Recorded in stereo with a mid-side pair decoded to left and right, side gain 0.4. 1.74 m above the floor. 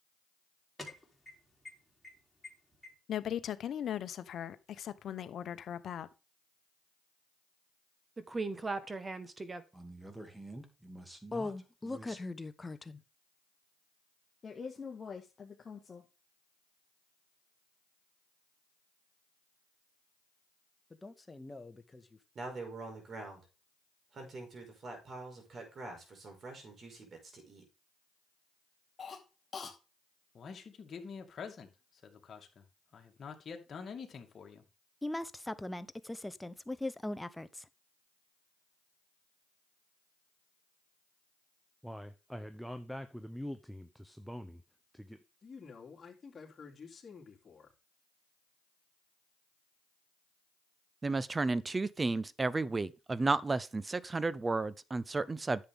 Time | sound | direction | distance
0.8 | an alarm | 5° left | 4 m
3.1 | a woman speaking | 60° left | 1.0 m
8.2 | a woman speaking | 30° right | 1.4 m
9.7 | a man speaking | 15° right | 2.5 m
11.3 | a woman speaking | 20° left | 1.0 m
14.4 | a woman speaking | 35° left | 1.8 m
20.9 | a man speaking | 15° left | 1.5 m
22.4 | a man speaking | 50° right | 5 m
29.0 | a cough | 40° left | 2 m
30.4 | a man speaking | 45° left | 2.5 m
35.0 | a woman speaking | 5° left | 0.8 m
41.8 | a man speaking | 5° right | 0.8 m
45.4 | a man speaking | 40° left | 3.5 m
51.0 | a woman speaking | 30° right | 0.7 m